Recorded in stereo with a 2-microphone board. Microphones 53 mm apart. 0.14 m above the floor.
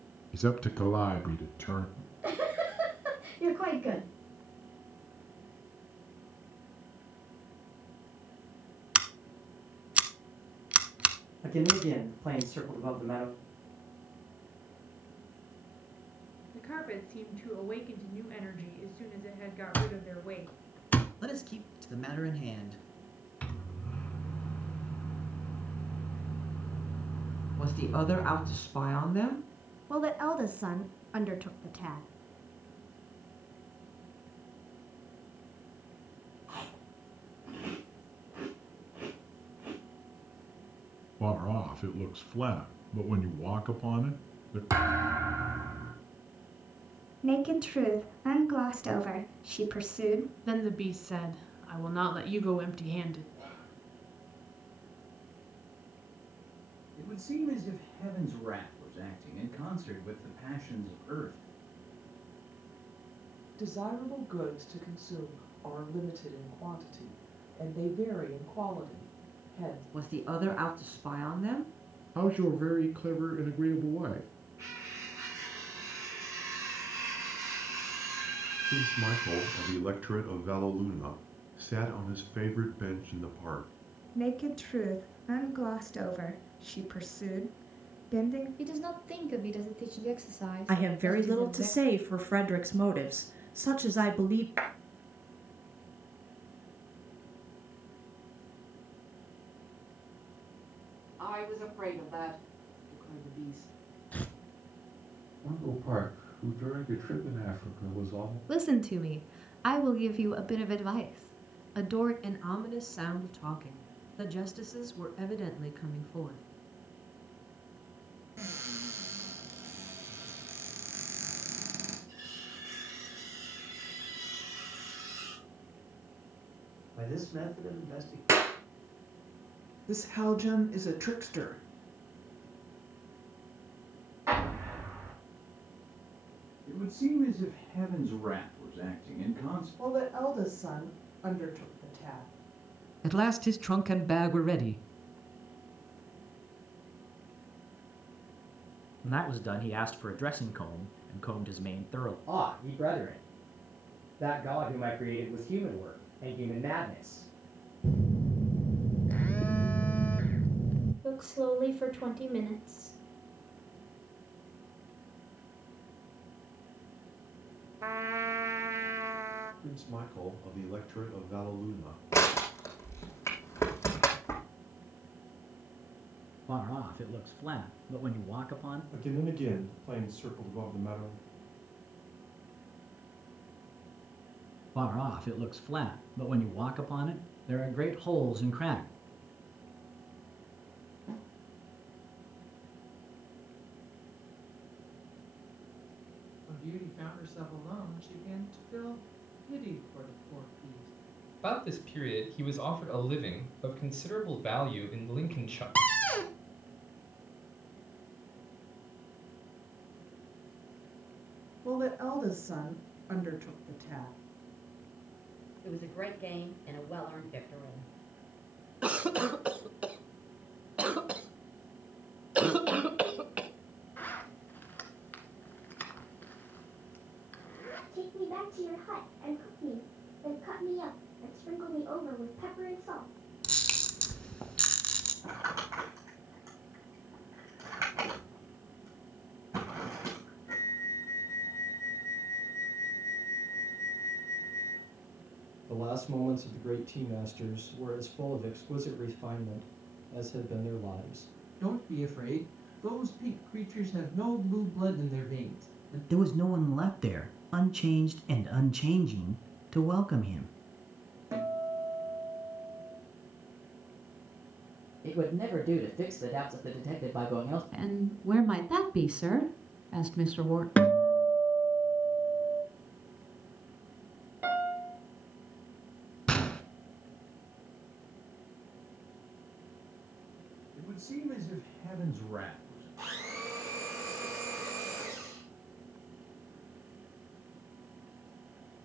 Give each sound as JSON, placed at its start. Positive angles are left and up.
{"t": 0.3, "sound": "a man speaking", "side_deg": 5, "distance_m": 1.3}
{"t": 2.0, "sound": "a giggle", "side_deg": -35, "distance_m": 7.5}
{"t": 8.9, "sound": "scissors", "side_deg": -25, "distance_m": 0.9}
{"t": 11.4, "sound": "a man speaking", "side_deg": -50, "distance_m": 6.5}
{"t": 16.5, "sound": "a woman speaking", "side_deg": 25, "distance_m": 2.0}
{"t": 19.7, "sound": "an alarm clock", "side_deg": 30, "distance_m": 0.9}
{"t": 21.2, "sound": "a man speaking", "side_deg": 15, "distance_m": 1.5}
{"t": 23.4, "sound": "a microwave", "side_deg": 25, "distance_m": 0.9}
{"t": 27.6, "sound": "a woman speaking", "side_deg": 30, "distance_m": 1.8}
{"t": 29.9, "sound": "a woman speaking", "side_deg": -25, "distance_m": 1.2}
{"t": 36.5, "sound": "chewing", "side_deg": -35, "distance_m": 7.0}
{"t": 41.2, "sound": "a man speaking", "side_deg": -10, "distance_m": 1.3}
{"t": 44.7, "sound": "a thud", "side_deg": -75, "distance_m": 2.0}
{"t": 47.2, "sound": "a woman speaking", "side_deg": -15, "distance_m": 1.8}
{"t": 50.5, "sound": "a woman speaking", "side_deg": -5, "distance_m": 1.4}
{"t": 53.3, "sound": "whispering", "side_deg": -70, "distance_m": 8.5}
{"t": 57.0, "sound": "a man speaking", "side_deg": -75, "distance_m": 7.5}
{"t": 63.6, "sound": "a woman speaking", "side_deg": -40, "distance_m": 5.5}
{"t": 69.9, "sound": "a woman speaking", "side_deg": -35, "distance_m": 1.2}
{"t": 72.2, "sound": "a man speaking", "side_deg": -30, "distance_m": 1.3}
{"t": 74.6, "sound": "cutlery clinking", "side_deg": -65, "distance_m": 7.0}
{"t": 78.7, "sound": "a man speaking", "side_deg": -30, "distance_m": 2.0}
{"t": 84.2, "sound": "a woman speaking", "side_deg": 10, "distance_m": 1.9}
{"t": 88.6, "sound": "a woman speaking", "side_deg": -25, "distance_m": 2.5}
{"t": 90.7, "sound": "a woman speaking", "side_deg": -50, "distance_m": 1.8}
{"t": 94.6, "sound": "a clap", "side_deg": -45, "distance_m": 2.0}
{"t": 101.2, "sound": "a woman speaking", "side_deg": -35, "distance_m": 8.5}
{"t": 104.1, "sound": "tearing paper", "side_deg": 30, "distance_m": 0.9}
{"t": 105.4, "sound": "a man speaking", "side_deg": -75, "distance_m": 5.5}
{"t": 108.5, "sound": "a woman speaking", "side_deg": -15, "distance_m": 1.2}
{"t": 112.2, "sound": "a woman speaking", "side_deg": 5, "distance_m": 1.4}
{"t": 118.4, "sound": "a cupboard door", "side_deg": -55, "distance_m": 2.0}
{"t": 122.1, "sound": "cutlery clinking", "side_deg": -85, "distance_m": 8.0}
{"t": 127.0, "sound": "a man speaking", "side_deg": -75, "distance_m": 5.5}
{"t": 128.3, "sound": "a clap", "side_deg": -60, "distance_m": 3.0}
{"t": 129.9, "sound": "a woman speaking", "side_deg": -60, "distance_m": 2.5}
{"t": 134.3, "sound": "an explosion", "side_deg": -55, "distance_m": 4.0}
{"t": 136.7, "sound": "a man speaking", "side_deg": -45, "distance_m": 5.5}
{"t": 139.8, "sound": "a woman speaking", "side_deg": -40, "distance_m": 6.0}
{"t": 143.0, "sound": "a man speaking", "side_deg": 5, "distance_m": 1.1}
{"t": 149.0, "sound": "a man speaking", "side_deg": 30, "distance_m": 1.2}
{"t": 152.3, "sound": "a man speaking", "side_deg": -65, "distance_m": 2.5}
{"t": 157.8, "sound": "a phone buzzing", "side_deg": 30, "distance_m": 0.5}
{"t": 161.0, "sound": "a woman speaking", "side_deg": -15, "distance_m": 4.0}
{"t": 167.8, "sound": "a trumpet", "side_deg": -65, "distance_m": 0.5}
{"t": 169.6, "sound": "a man speaking", "side_deg": -25, "distance_m": 4.5}
{"t": 172.1, "sound": "crushing", "side_deg": 60, "distance_m": 2.5}
{"t": 176.5, "sound": "a man speaking", "side_deg": -40, "distance_m": 1.5}
{"t": 178.9, "sound": "a man speaking", "side_deg": -25, "distance_m": 4.5}
{"t": 184.8, "sound": "a man speaking", "side_deg": -10, "distance_m": 1.7}
{"t": 191.1, "sound": "a snare drum", "side_deg": -75, "distance_m": 7.0}
{"t": 196.5, "sound": "a woman speaking", "side_deg": -25, "distance_m": 4.5}
{"t": 201.4, "sound": "a man speaking", "side_deg": 15, "distance_m": 3.5}
{"t": 205.8, "sound": "a cupboard door", "side_deg": 30, "distance_m": 0.8}
{"t": 211.7, "sound": "a woman speaking", "side_deg": -50, "distance_m": 2.0}
{"t": 215.6, "sound": "a woman speaking", "side_deg": 30, "distance_m": 2.0}
{"t": 218.8, "sound": "a cough", "side_deg": -25, "distance_m": 1.1}
{"t": 224.0, "sound": "a zipper", "side_deg": 35, "distance_m": 1.6}
{"t": 227.9, "sound": "a woman speaking", "side_deg": -55, "distance_m": 5.5}
{"t": 233.4, "sound": "a camera shutter", "side_deg": 20, "distance_m": 0.9}
{"t": 235.2, "sound": "crumpling", "side_deg": -80, "distance_m": 8.5}
{"t": 240.5, "sound": "a flute", "side_deg": 65, "distance_m": 0.9}
{"t": 245.7, "sound": "a man speaking", "side_deg": -60, "distance_m": 3.5}
{"t": 251.6, "sound": "a woman speaking", "side_deg": -80, "distance_m": 6.5}
{"t": 256.1, "sound": "a man speaking", "side_deg": -10, "distance_m": 1.1}
{"t": 261.3, "sound": "a guitar", "side_deg": -70, "distance_m": 4.0}
{"t": 265.0, "sound": "a man speaking", "side_deg": -60, "distance_m": 3.5}
{"t": 267.7, "sound": "a woman speaking", "side_deg": -20, "distance_m": 1.3}
{"t": 270.8, "sound": "a guitar", "side_deg": 25, "distance_m": 1.1}
{"t": 274.4, "sound": "a piano", "side_deg": -40, "distance_m": 1.9}
{"t": 276.3, "sound": "a gunshot", "side_deg": 20, "distance_m": 0.9}
{"t": 280.8, "sound": "a man speaking", "side_deg": -60, "distance_m": 5.5}
{"t": 283.0, "sound": "a blender", "side_deg": -85, "distance_m": 7.0}